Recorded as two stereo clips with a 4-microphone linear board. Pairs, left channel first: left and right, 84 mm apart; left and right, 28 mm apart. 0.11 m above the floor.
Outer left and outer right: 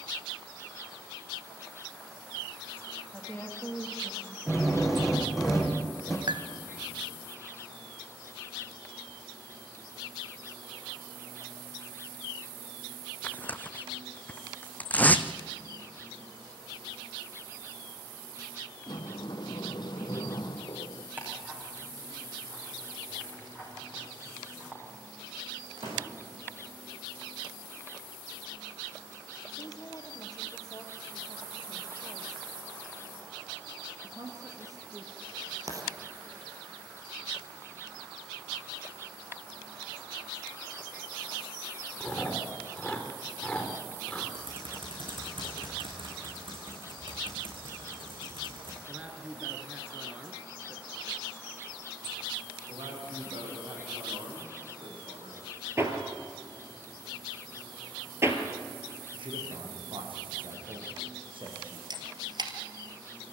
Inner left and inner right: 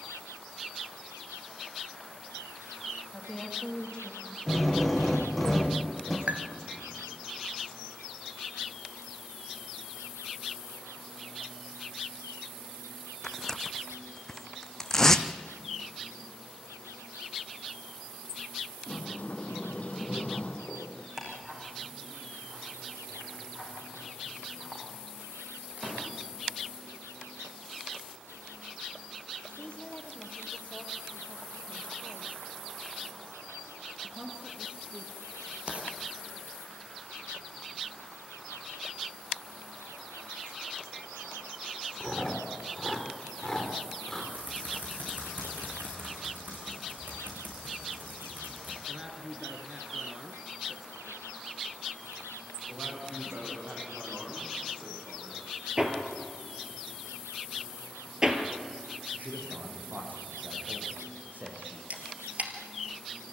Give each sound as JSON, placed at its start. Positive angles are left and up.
{"t": 3.1, "sound": "a woman speaking", "side_deg": 15, "distance_m": 3.5}
{"t": 4.5, "sound": "a drill", "side_deg": -5, "distance_m": 4.0}
{"t": 6.3, "sound": "tapping", "side_deg": -60, "distance_m": 0.8}
{"t": 13.2, "sound": "tearing paper", "side_deg": 20, "distance_m": 1.0}
{"t": 18.9, "sound": "a sliding door", "side_deg": 55, "distance_m": 1.4}
{"t": 21.2, "sound": "ticking", "side_deg": -20, "distance_m": 5.5}
{"t": 25.8, "sound": "a door slam", "side_deg": -70, "distance_m": 7.5}
{"t": 29.5, "sound": "a woman speaking", "side_deg": 45, "distance_m": 2.5}
{"t": 34.0, "sound": "a woman speaking", "side_deg": -40, "distance_m": 1.6}
{"t": 35.7, "sound": "writing", "side_deg": -40, "distance_m": 3.0}
{"t": 42.0, "sound": "chewing", "side_deg": 5, "distance_m": 5.0}
{"t": 44.3, "sound": "typing on a keyboard", "side_deg": -75, "distance_m": 5.5}
{"t": 48.9, "sound": "a man speaking", "side_deg": -15, "distance_m": 1.7}
{"t": 52.7, "sound": "a man speaking", "side_deg": -80, "distance_m": 9.5}
{"t": 55.8, "sound": "hammering", "side_deg": -30, "distance_m": 2.5}
{"t": 59.1, "sound": "a man speaking", "side_deg": -70, "distance_m": 5.0}
{"t": 61.9, "sound": "a camera shutter", "side_deg": -55, "distance_m": 2.0}